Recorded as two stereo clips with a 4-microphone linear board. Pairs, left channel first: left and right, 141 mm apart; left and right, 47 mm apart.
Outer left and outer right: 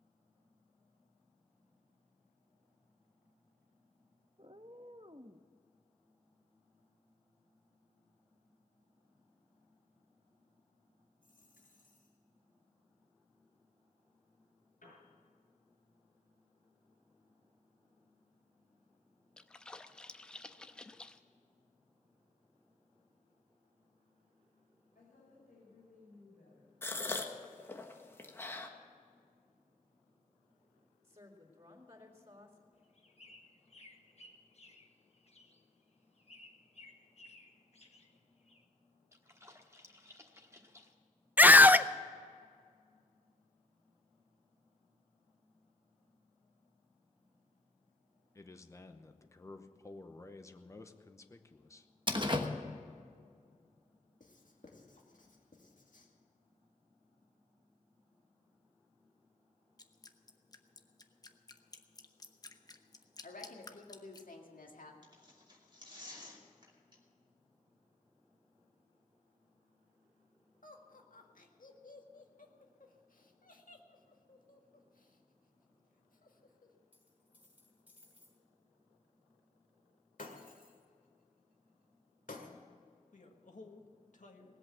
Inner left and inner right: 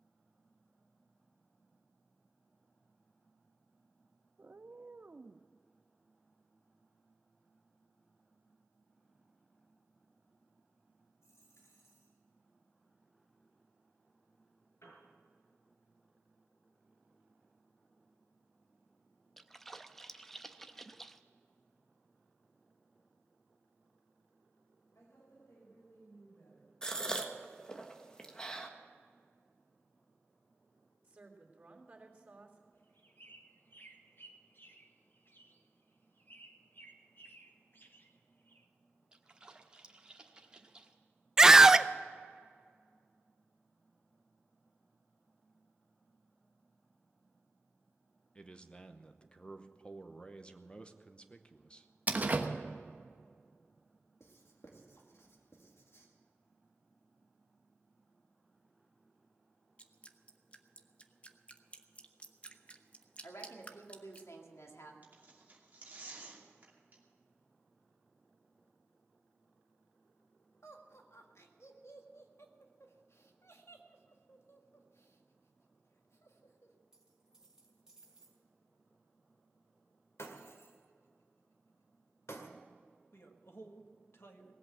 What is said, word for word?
Served with drawn buttered sauce. It is then that the curved polar rays are most conspicuous. I reckon that people lose things in this house. We are all tired.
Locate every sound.
4.4 s a cat meowing: 40° right (ahead or behind), 0.5 m
11.2 s a dropped coin: 85° left, 6 m
14.8 s a piano: 75° left (ahead or behind), 6 m
19.4 s a splash: 5° left (ahead or behind), 0.6 m
24.9 s a woman speaking: 85° left, 5 m
26.8 s a gasp: 15° left (ahead or behind), 1.3 m
31.0 s a woman speaking: 40° right (ahead or behind), 2.5 m
32.7 s a bird: 50° left (ahead or behind), 1.3 m
39.1 s a splash: 20° right (ahead or behind), 1.2 m
41.4 s a scream: 10° right (ahead or behind), 0.5 m
48.4 s a man speaking: 20° left (ahead or behind), 0.8 m
52.1 s a door slam: 35° right (ahead or behind), 1.1 m
54.2 s writing: 65° left (ahead or behind), 2 m
59.8 s dripping: 25° left (ahead or behind), 0.8 m
63.2 s a woman speaking: 75° left (ahead or behind), 1.9 m
65.0 s tearing paper: 35° right (ahead or behind), 2.5 m
70.6 s laughter: 75° left (ahead or behind), 1.9 m
76.9 s a dropped coin: 10° right (ahead or behind), 5 m
80.2 s breaking glass: 75° left (ahead or behind), 2 m
83.1 s a man speaking: 65° left (ahead or behind), 1.8 m